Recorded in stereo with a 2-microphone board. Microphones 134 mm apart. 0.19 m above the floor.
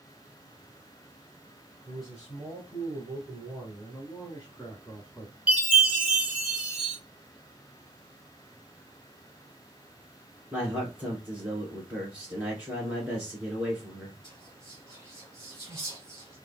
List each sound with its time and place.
1.9 s a man speaking: centre (ahead or behind), 3 m; by 5.3 s 25° left (ahead or behind), 1.3 m
5.5 s a chime: 10° right (ahead or behind), 1.4 m
10.5 s a man speaking: 10° right (ahead or behind), 2 m
14.2 s whispering: 25° right (ahead or behind), 1.8 m